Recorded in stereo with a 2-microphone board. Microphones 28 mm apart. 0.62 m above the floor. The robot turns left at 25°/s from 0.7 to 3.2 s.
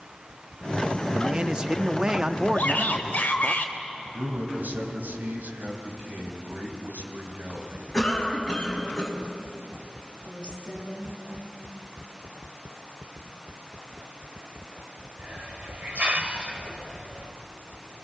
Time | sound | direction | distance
1.1 | a man speaking | 115° right | 0.7 m
2.5 | a shout | 70° left (ahead or behind) | 3 m
4.1 | a man speaking | 75° right (ahead or behind) | 3.5 m
7.9 | a cough | 15° left (ahead or behind) | 5.5 m
10.2 | a woman speaking | 30° right (ahead or behind) | 5.5 m
15.2 | a hiss | 50° right (ahead or behind) | 2 m